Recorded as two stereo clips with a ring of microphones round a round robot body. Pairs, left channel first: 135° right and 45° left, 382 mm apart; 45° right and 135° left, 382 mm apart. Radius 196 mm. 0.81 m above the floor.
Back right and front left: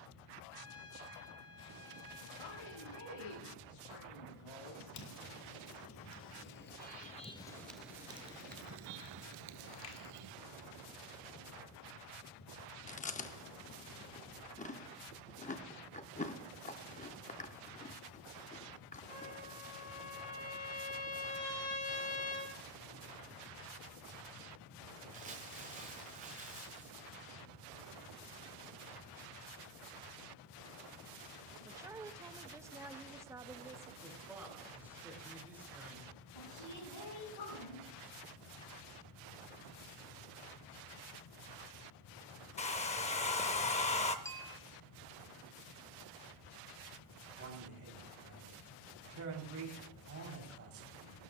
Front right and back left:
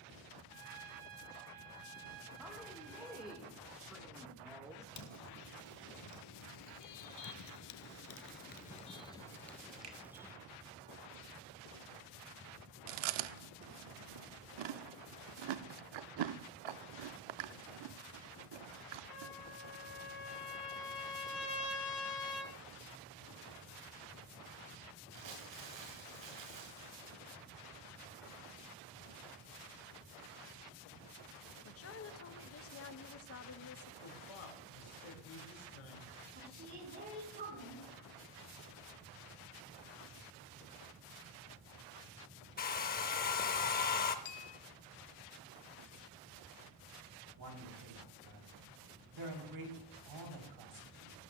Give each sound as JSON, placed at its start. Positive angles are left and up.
{"t": 0.5, "sound": "a trumpet", "azimuth_deg": 170, "distance_m": 1.2}
{"t": 2.4, "sound": "a woman speaking", "azimuth_deg": -135, "distance_m": 2.0}
{"t": 5.0, "sound": "footsteps", "azimuth_deg": -90, "distance_m": 1.9}
{"t": 9.8, "sound": "a finger snap", "azimuth_deg": -170, "distance_m": 1.9}
{"t": 12.9, "sound": "chewing", "azimuth_deg": 155, "distance_m": 0.6}
{"t": 19.1, "sound": "a trumpet", "azimuth_deg": -105, "distance_m": 6.0}
{"t": 25.1, "sound": "crumpling", "azimuth_deg": 115, "distance_m": 8.0}
{"t": 31.6, "sound": "a woman speaking", "azimuth_deg": -35, "distance_m": 0.8}
{"t": 34.0, "sound": "a man speaking", "azimuth_deg": -40, "distance_m": 5.0}
{"t": 36.4, "sound": "a woman speaking", "azimuth_deg": -165, "distance_m": 7.0}
{"t": 42.6, "sound": "a hair dryer", "azimuth_deg": -80, "distance_m": 0.5}
{"t": 44.2, "sound": "a bell", "azimuth_deg": -55, "distance_m": 1.8}
{"t": 47.4, "sound": "a man speaking", "azimuth_deg": 100, "distance_m": 5.0}